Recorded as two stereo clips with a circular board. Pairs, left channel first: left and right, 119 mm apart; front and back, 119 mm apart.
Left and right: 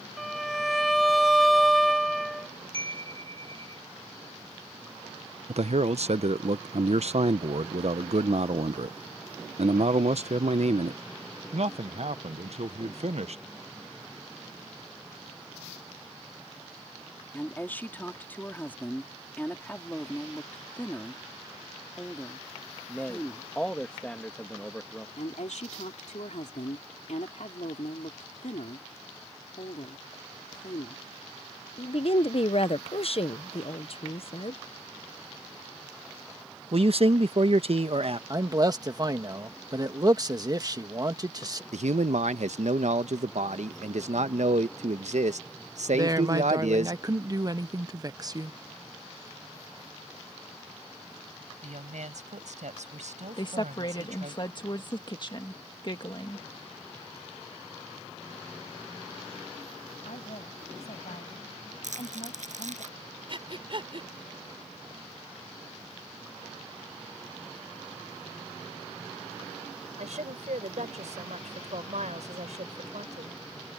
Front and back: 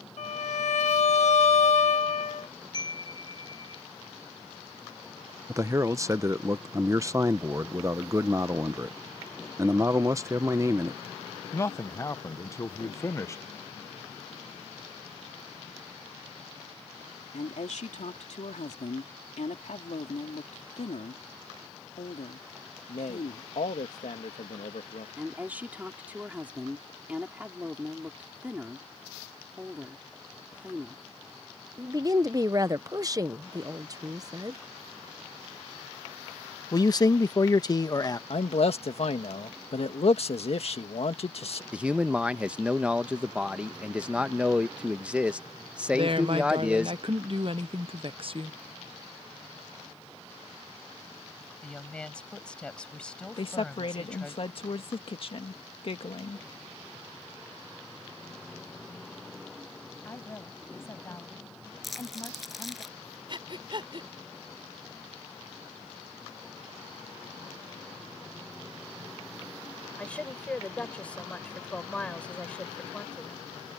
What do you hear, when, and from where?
0.2 s a violin: straight ahead
2.7 s a chime: 50° right
5.5 s a man speaking: 115° right
11.5 s a man speaking: 65° right
17.3 s a woman speaking: 15° left
22.9 s a man speaking: 10° left
25.2 s a woman speaking: 105° left
31.8 s a woman speaking: 120° left
36.7 s a man speaking: 55° right
38.3 s a man speaking: 35° right
41.7 s a man speaking: 100° right
45.9 s a woman speaking: 145° right
51.6 s a woman speaking: 80° right
53.4 s a woman speaking: 40° left
60.0 s a woman speaking: 70° left
61.8 s crumpling: 90° right
63.3 s breathing: 135° right
70.0 s a woman speaking: 80° right